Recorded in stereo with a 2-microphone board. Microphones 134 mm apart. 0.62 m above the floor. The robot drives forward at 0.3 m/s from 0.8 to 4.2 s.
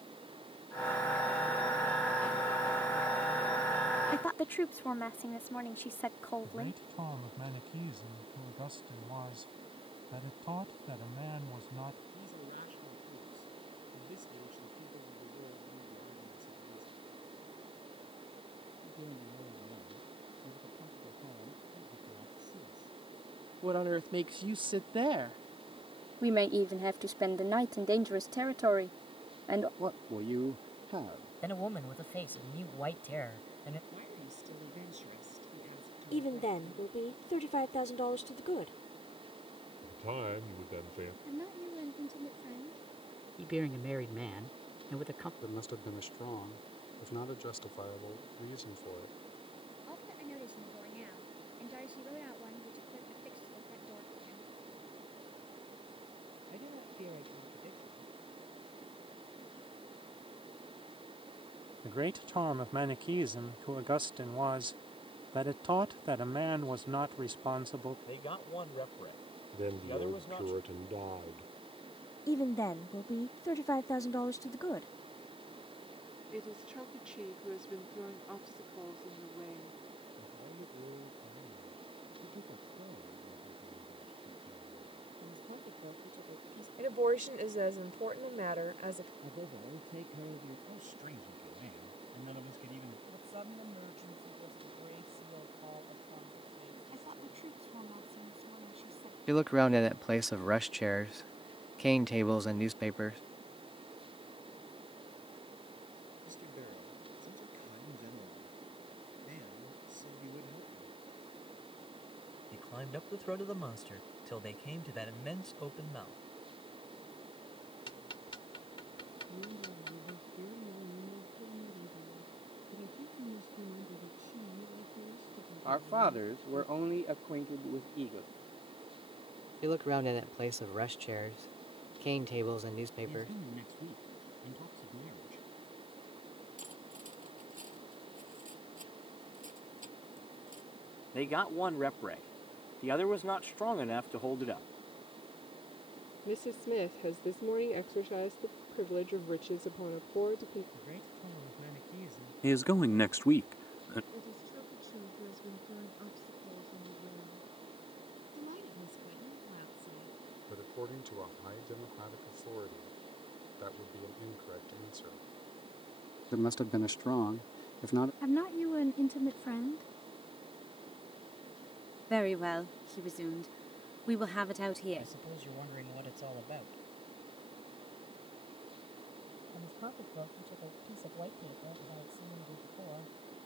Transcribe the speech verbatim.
I thought the troops were massing this morning, she said coldly. The great tome of Manichaeism, who Augustine was, that it taught that a man was not... These are rational proofs. In this age, the people of the world need the arguments of reason. During the early morning, with a comfortable home, you could go out to see us. What on earth makes you sit there? We may even have to spend the night in dangerous territory. And what will you have? Then a woman with a face of mute white terror, and a... Why are you still adventurous? Even then, will be thirty-five thousand dollars to the good. In time, you would then fancy. I'm not you an intimate friend? He being a married man, and with a comfort must have been a strong, if not a justifiable, reason for it. I'll put a notice in the door now, and Darcy wrote out one which equipped affixed to the front door for him. I do not fear I contradict you. The great charm of Manichaeism, to Augustine, was that it taught that a man was not responsible. They got one referee. Then the, the old Puritan died. Even then will be thirty-five thousand dollars to the good. It is Chokichi who has been throwing obstacles in the way. An abortion is as important a matter as if... Above all, take care of your... How strange looking man, and none of us could even... But sudden emergency was the great seal call upon the face. I thought the troops were massing this morning, she said. She looked around at that place of rush chairs, cane tables, and newspapers. Mister Barrow, such a kind gentleman. Man said you would help me. They climbed up the throat of the monster till they came to that immense open mouth. Our fathers were only acquainted with eagles. He looked around at that place of rush chairs, cane tables, and newspapers. He's coming next week, and talks of marriage. They got one rep-reg. The other was not strong enough to hold it up. Missus Smith has this morning exercised the privilege of riches upon a poor dependent. Great form of Manichaeism. He is going next week. Uh, it is Chokichi who has been throwing obstacles in the way. Delighted, Miss Quinton, I'll say. But according to a high democratic authority, that would be an incorrect answer. It must have been a strong, if not... Am not you an intimate friend? Very well, he resumed. We will have it out here. I suppose you're wondering what it's all about. From his pocketbook, he took a piece of white paper that I had seen the day before,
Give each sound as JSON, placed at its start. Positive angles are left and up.
{"t": 4.1, "sound": "a woman speaking", "side_deg": 15}
{"t": 6.4, "sound": "a man speaking", "side_deg": -40}
{"t": 12.1, "sound": "a man speaking", "side_deg": -80}
{"t": 18.8, "sound": "a man speaking", "side_deg": -30}
{"t": 23.6, "sound": "a woman speaking", "side_deg": -40}
{"t": 26.2, "sound": "a woman speaking", "side_deg": -30}
{"t": 29.8, "sound": "a man speaking", "side_deg": -40}
{"t": 31.4, "sound": "a man speaking", "side_deg": 15}
{"t": 33.9, "sound": "a woman speaking", "side_deg": -60}
{"t": 36.1, "sound": "a woman speaking", "side_deg": 60}
{"t": 39.8, "sound": "a man speaking", "side_deg": -65}
{"t": 41.2, "sound": "a woman speaking", "side_deg": -20}
{"t": 43.4, "sound": "a man speaking", "side_deg": -5}
{"t": 45.4, "sound": "a man speaking", "side_deg": 45}
{"t": 49.9, "sound": "a woman speaking", "side_deg": -10}
{"t": 56.5, "sound": "a man speaking", "side_deg": -75}
{"t": 61.8, "sound": "a man speaking", "side_deg": -35}
{"t": 68.1, "sound": "a man speaking", "side_deg": 45}
{"t": 69.5, "sound": "a man speaking", "side_deg": -60}
{"t": 72.3, "sound": "a woman speaking", "side_deg": 25}
{"t": 76.3, "sound": "a woman speaking", "side_deg": -5}
{"t": 80.2, "sound": "a man speaking", "side_deg": -85}
{"t": 85.2, "sound": "a woman speaking", "side_deg": -85}
{"t": 86.8, "sound": "a woman speaking", "side_deg": -75}
{"t": 89.2, "sound": "a man speaking", "side_deg": -70}
{"t": 90.7, "sound": "a man speaking", "side_deg": -75}
{"t": 93.1, "sound": "a woman speaking", "side_deg": -55}
{"t": 96.9, "sound": "a woman speaking", "side_deg": -50}
{"t": 99.3, "sound": "a man speaking", "side_deg": 0}
{"t": 106.2, "sound": "a man speaking", "side_deg": -80}
{"t": 112.5, "sound": "a man speaking", "side_deg": 5}
{"t": 117.9, "sound": "ticking", "side_deg": 40}
{"t": 119.3, "sound": "a woman speaking", "side_deg": -70}
{"t": 125.7, "sound": "a man speaking", "side_deg": -45}
{"t": 129.6, "sound": "a man speaking", "side_deg": -50}
{"t": 133.1, "sound": "a man speaking", "side_deg": -80}
{"t": 136.6, "sound": "cutlery clinking", "side_deg": -75}
{"t": 141.1, "sound": "a man speaking", "side_deg": 15}
{"t": 146.2, "sound": "a woman speaking", "side_deg": 55}
{"t": 150.7, "sound": "a man speaking", "side_deg": -75}
{"t": 152.4, "sound": "a man speaking", "side_deg": 20}
{"t": 154.1, "sound": "a woman speaking", "side_deg": -25}
{"t": 158.3, "sound": "a woman speaking", "side_deg": -80}
{"t": 160.5, "sound": "a man speaking", "side_deg": -40}
{"t": 166.3, "sound": "a man speaking", "side_deg": 30}
{"t": 168.2, "sound": "a woman speaking", "side_deg": 15}
{"t": 172.1, "sound": "a woman speaking", "side_deg": 0}
{"t": 174.9, "sound": "a man speaking", "side_deg": -75}
{"t": 179.5, "sound": "a woman speaking", "side_deg": -50}